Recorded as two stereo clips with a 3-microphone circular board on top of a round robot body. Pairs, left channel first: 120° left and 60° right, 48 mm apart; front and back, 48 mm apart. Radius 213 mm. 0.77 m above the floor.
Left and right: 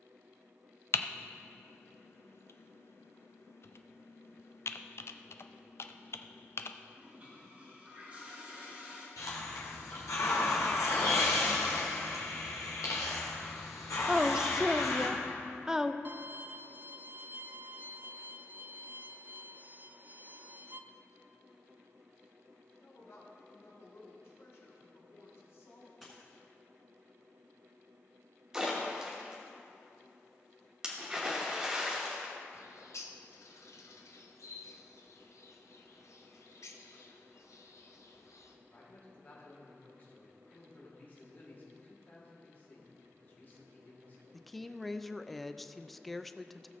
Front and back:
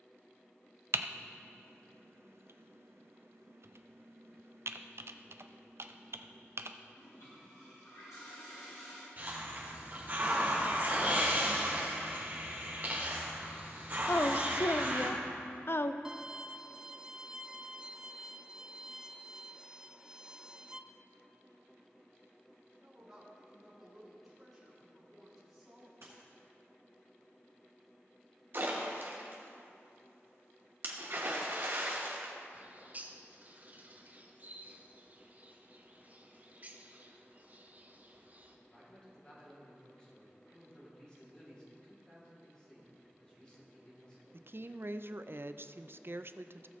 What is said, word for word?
Oh, Sylvia. Oh. How about putting up a little treasure for the boy to solve? Fragment of Babylonian bookstore approved the release of movies in two thousand B C, most recently witnessing... The keen razor edge seemed scarcely to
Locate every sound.
0.9 s typing on a keyboard: 150° left, 0.5 m
6.9 s a toilet flushing: 5° left, 2 m
9.2 s a hiss: 125° left, 1.8 m
14.1 s a woman speaking: 15° left, 0.7 m
16.1 s a violin: 105° right, 0.5 m
22.8 s a woman speaking: 90° left, 3.5 m
26.0 s a dropped coin: 155° right, 1.2 m
28.5 s a splash: 140° right, 1.0 m
32.5 s a bird: 125° left, 1.0 m
38.7 s a man speaking: 70° left, 3 m
44.3 s a woman speaking: 155° right, 0.6 m